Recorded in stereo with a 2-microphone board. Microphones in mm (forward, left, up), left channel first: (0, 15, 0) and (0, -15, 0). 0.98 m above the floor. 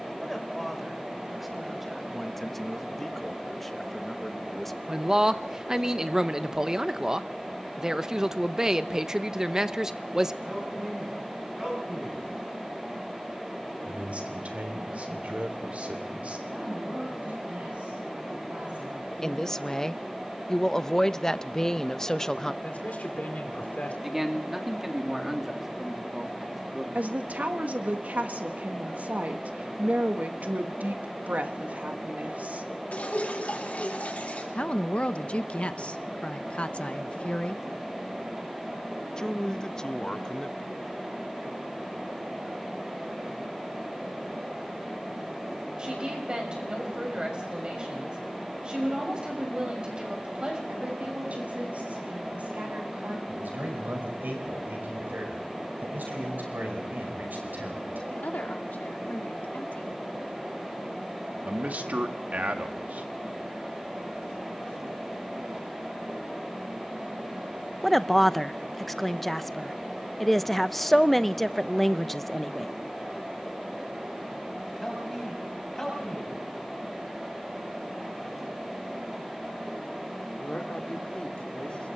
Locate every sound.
0.2 s a woman speaking: 5° left (ahead or behind), 4 m; by 2.0 s 10° right (ahead or behind), 3.5 m
2.1 s a man speaking: 5° left (ahead or behind), 1.1 m
4.9 s a man speaking: 20° right (ahead or behind), 0.9 m
10.5 s a man speaking: 35° right (ahead or behind), 9 m
13.8 s a man speaking: 50° right (ahead or behind), 3 m
16.5 s a woman speaking: 50° right (ahead or behind), 9.5 m
19.2 s a woman speaking: 15° left (ahead or behind), 0.6 m
22.6 s a man speaking: 55° left (ahead or behind), 3 m
24.0 s a man speaking: 10° right (ahead or behind), 2 m
26.9 s a woman speaking: 60° right (ahead or behind), 1.6 m
32.9 s dripping: 55° left (ahead or behind), 3 m
34.5 s a woman speaking: 40° left (ahead or behind), 0.9 m
39.2 s a man speaking: 25° left (ahead or behind), 0.6 m
45.8 s a woman speaking: 30° right (ahead or behind), 6 m
50.7 s a woman speaking: 55° right (ahead or behind), 7 m
53.3 s a man speaking: 85° right, 5.5 m
58.1 s a woman speaking: 75° left (ahead or behind), 3 m
61.5 s a man speaking: 60° right (ahead or behind), 1.7 m
67.8 s a woman speaking: 5° left (ahead or behind), 0.5 m
74.8 s a man speaking: 15° left (ahead or behind), 7 m
80.4 s a man speaking: 40° left (ahead or behind), 2 m